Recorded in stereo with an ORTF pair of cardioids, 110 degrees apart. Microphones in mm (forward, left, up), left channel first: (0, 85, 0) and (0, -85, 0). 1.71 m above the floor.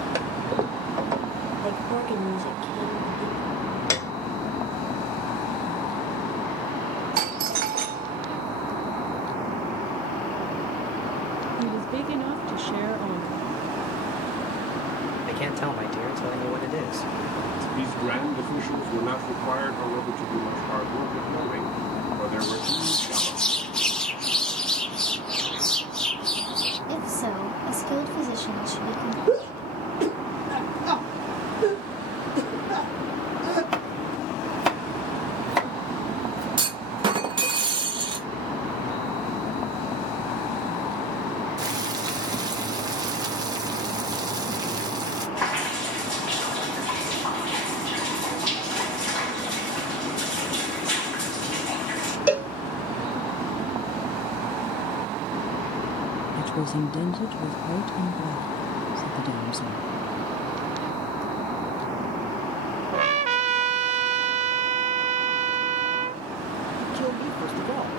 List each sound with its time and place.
0.1 s a toilet flushing: 20° right, 1.0 m
1.6 s a woman speaking: 40° right, 1.4 m
3.9 s a piano: 20° left, 0.6 m
7.2 s a doorbell: 60° right, 0.6 m
11.6 s a woman speaking: 40° right, 0.6 m
15.3 s a man speaking: straight ahead, 2 m
17.8 s a man speaking: 5° left, 3 m
22.4 s a bird: 5° left, 0.5 m
26.9 s a woman speaking: 20° right, 3 m
29.3 s a shout: 20° right, 2 m
33.7 s chopping: straight ahead, 1.6 m
36.6 s a clunk: 30° right, 0.8 m
41.6 s boiling: 25° right, 1.0 m
45.4 s dripping: 5° left, 3 m
52.3 s a cowbell: 10° right, 0.7 m
56.4 s a woman speaking: 30° left, 0.6 m
62.9 s a trumpet: 45° right, 0.5 m
66.8 s a man speaking: 40° right, 0.7 m